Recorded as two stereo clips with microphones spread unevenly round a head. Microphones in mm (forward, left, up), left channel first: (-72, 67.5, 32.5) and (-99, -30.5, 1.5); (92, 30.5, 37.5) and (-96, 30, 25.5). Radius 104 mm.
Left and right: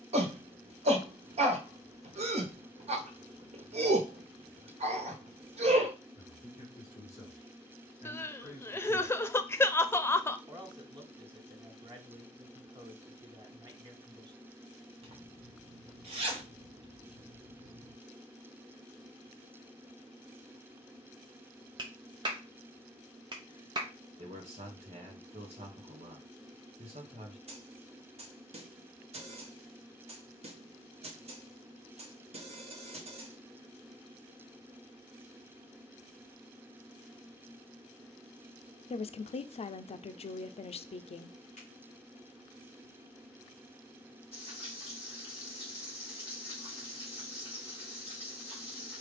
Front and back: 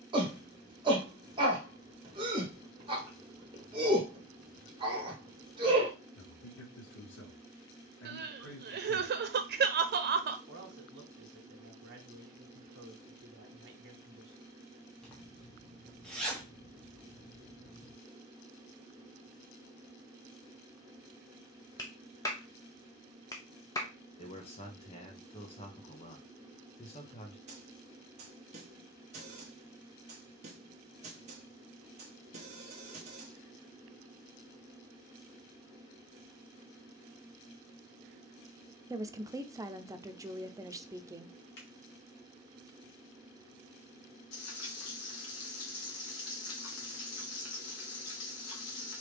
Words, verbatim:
Or else it looks as if it had gradually decomposed into that nightmare condition. They wear a suntan, philosophical look. They sometimes... There was complete silence after Julia finished speaking.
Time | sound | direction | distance
0.1 | a shout | 110° right | 1.5 m
6.2 | a man speaking | 20° left | 2.5 m
8.1 | crying | 145° left | 0.7 m
10.5 | a man speaking | 150° right | 1.3 m
15.0 | a zipper | 80° right | 1.0 m
21.8 | a clap | 55° right | 0.6 m
24.2 | a man speaking | 65° right | 0.9 m
27.5 | a snare drum | 120° right | 1.2 m
38.9 | a woman speaking | 105° left | 0.5 m
41.6 | a finger snap | 25° left | 2 m
44.3 | frying | 5° right | 1.5 m